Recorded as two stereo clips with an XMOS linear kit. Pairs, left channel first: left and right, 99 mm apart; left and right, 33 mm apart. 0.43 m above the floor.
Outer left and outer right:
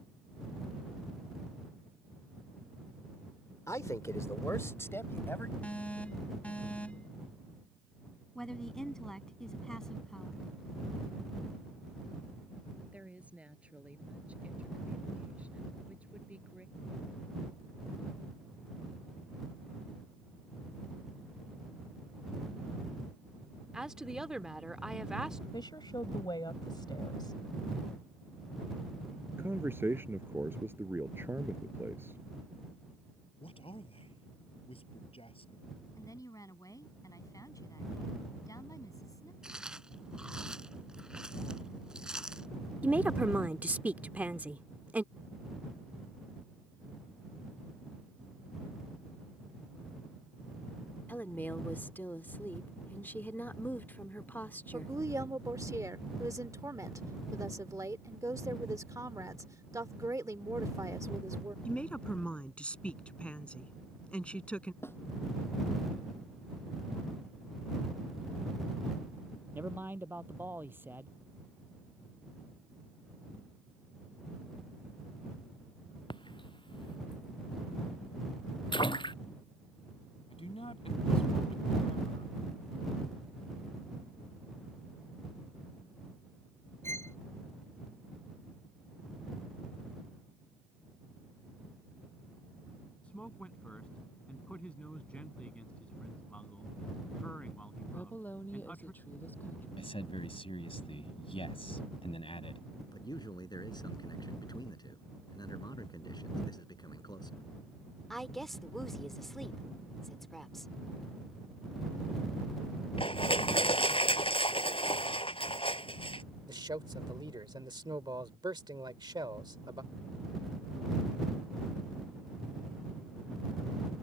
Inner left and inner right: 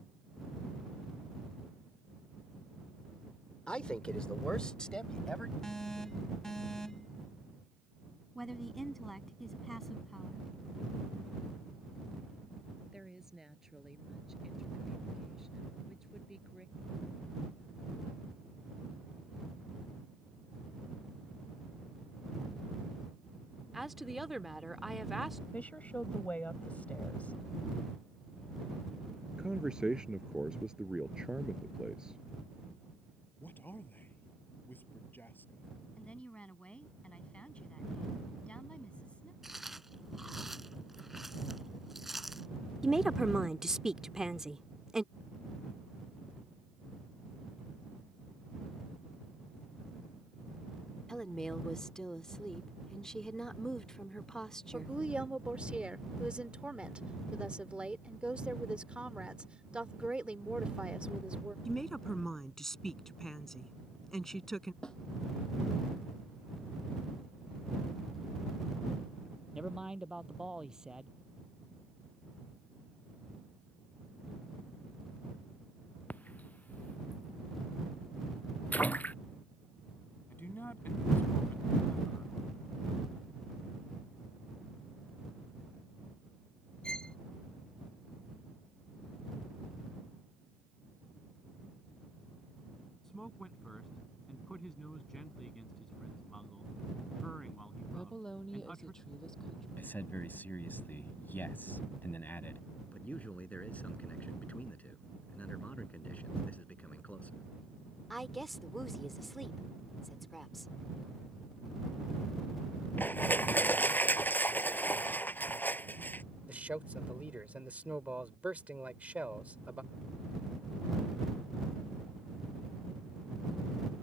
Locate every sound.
3.7 s a man speaking: 30° left (ahead or behind); by 5.5 s 20° left (ahead or behind)
5.6 s an alarm: 15° left (ahead or behind)
8.3 s a woman speaking: 5° left (ahead or behind)
12.9 s a woman speaking: 15° right (ahead or behind)
23.7 s a woman speaking: 5° right (ahead or behind)
25.5 s a woman speaking: 50° left (ahead or behind)
29.3 s a man speaking: 20° right (ahead or behind)
33.4 s a man speaking: 70° left (ahead or behind)
36.0 s a woman speaking: 35° left (ahead or behind)
39.4 s chewing: 5° right (ahead or behind)
42.8 s a woman speaking: 15° right (ahead or behind)
51.1 s a woman speaking: 20° left (ahead or behind)
54.7 s a woman speaking: 30° right (ahead or behind)
61.6 s a woman speaking: 10° left (ahead or behind)
64.8 s a snare drum: 25° left (ahead or behind)
69.5 s a man speaking: 20° right (ahead or behind)
76.1 s a splash: 55° left (ahead or behind)
80.3 s a man speaking: 75° left (ahead or behind)
86.8 s a violin: 25° left (ahead or behind)
93.0 s a man speaking: 10° left (ahead or behind)
97.9 s a woman speaking: 15° left (ahead or behind)
99.8 s a man speaking: 70° left (ahead or behind)
102.9 s a man speaking: 45° left (ahead or behind)
108.1 s a woman speaking: 5° left (ahead or behind)
113.0 s crushing: 65° left (ahead or behind)
116.5 s a man speaking: 45° right (ahead or behind)